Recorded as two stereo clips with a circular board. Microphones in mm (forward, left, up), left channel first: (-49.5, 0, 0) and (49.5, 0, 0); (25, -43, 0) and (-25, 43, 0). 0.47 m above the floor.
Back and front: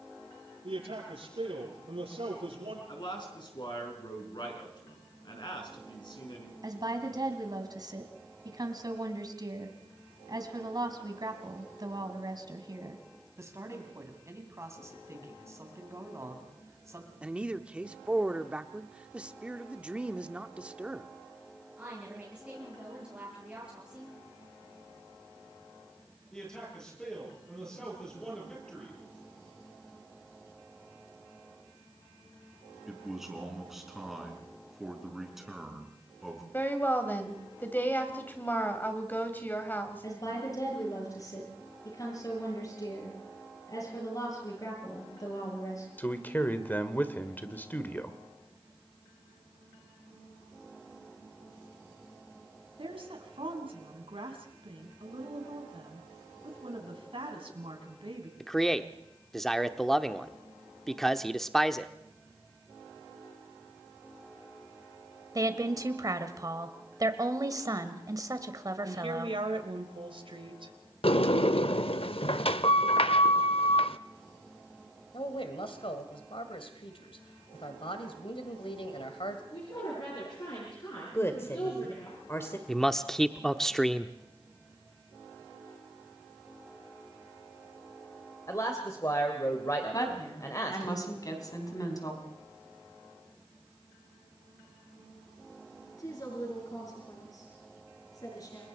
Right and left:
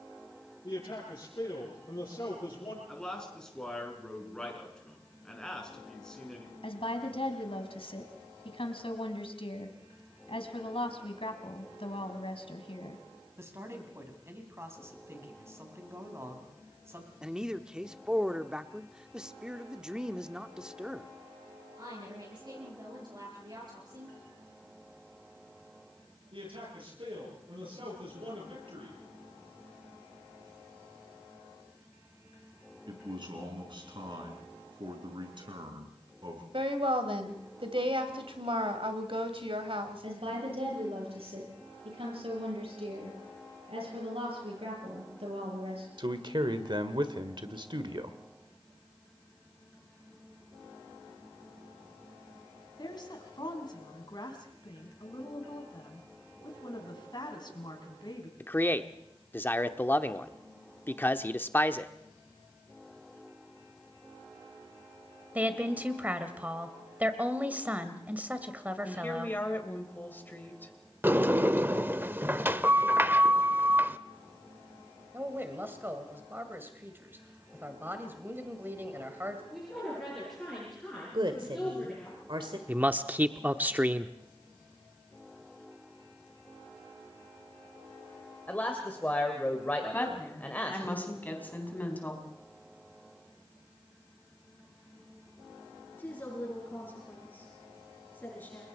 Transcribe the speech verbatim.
The attack has failed, and the South has won. At last the squire rode right up to him, and asked if he had seen any. As by the dead we love to sit, become so wonders dear. As for the lost we grapple, though all the rest are here. The starting point of any process of thinking is something going on, something. And in either case, forward or backward, the spirit of the dream is not disturbed. I never make a statement, though, until after the autopsy. The attack has failed, and the South has won a victory. It was almost time for the return of... Very well, then. The day after tomorrow, I will go to your house. As by the dead we love to sit, become so wonders dear. As for the lost we grapple, though all the rest... So he carried them with him to the studio. There sat Phronsie on a grassy bank a little above them, with one of the fattest Markham babies. The Create desireth the loving one, because he despiseth. They had been too proud of Paul, their only son, and such a clever and fellow. Here we are at Wimpole Street. No way, we must go, as barbarous creatures, with our bodies wounded and bleeding and our hearts... We've got a rather trying time. Good, said he. Our sit we must keep upstream. At last the squire rode right up to him and asked... I mustn't get sentimental. "'Tis of little consequence," said the sheriff.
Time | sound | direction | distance
0.6 | a man speaking | 5° right | 8 m
2.9 | a man speaking | 140° right | 5 m
6.6 | a woman speaking | 45° right | 3 m
13.4 | a man speaking | 60° left | 4 m
17.2 | a man speaking | 55° left | 0.9 m
21.8 | a woman speaking | 80° left | 10 m
26.3 | a man speaking | 100° left | 10 m
32.9 | a man speaking | 85° left | 5 m
36.5 | a woman speaking | 110° left | 2.5 m
40.0 | a woman speaking | 130° left | 9.5 m
46.0 | a man speaking | 115° left | 1.6 m
52.8 | a woman speaking | 20° right | 3.5 m
58.4 | a man speaking | 100° right | 0.9 m
65.3 | a woman speaking | 50° left | 1.8 m
68.8 | a woman speaking | 10° left | 2.5 m
71.0 | a sliding door | 170° right | 0.6 m
75.1 | a man speaking | 175° right | 2 m
79.5 | a woman speaking | 145° right | 7.5 m
81.1 | a woman speaking | 125° left | 1.8 m
82.7 | a man speaking | 105° left | 0.7 m
88.5 | a man speaking | 130° right | 2 m
89.9 | a woman speaking | 130° right | 4.5 m
96.0 | a woman speaking | 130° right | 6.5 m